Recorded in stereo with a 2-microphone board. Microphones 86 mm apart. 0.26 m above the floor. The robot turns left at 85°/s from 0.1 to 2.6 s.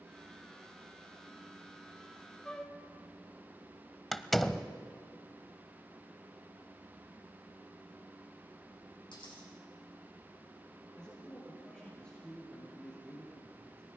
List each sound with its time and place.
2.5 s a flute: 5° left (ahead or behind), 1.4 m; by 2.8 s 10° left (ahead or behind), 1.4 m
4.1 s a door slam: centre (ahead or behind), 0.7 m
9.1 s a dropped coin: 65° left (ahead or behind), 7.5 m
11.0 s a man speaking: 10° left (ahead or behind), 5 m